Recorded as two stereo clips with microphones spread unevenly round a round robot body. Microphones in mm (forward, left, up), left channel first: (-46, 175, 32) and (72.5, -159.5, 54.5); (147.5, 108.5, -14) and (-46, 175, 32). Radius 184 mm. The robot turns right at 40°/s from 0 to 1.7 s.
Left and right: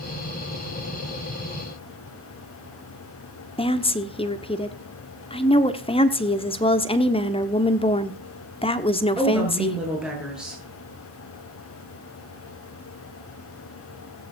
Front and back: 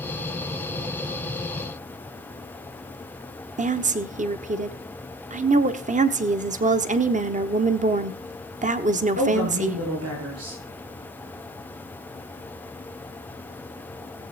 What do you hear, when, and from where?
3.6 s a woman speaking: 145° left, 1.2 m
9.2 s a woman speaking: 160° right, 8 m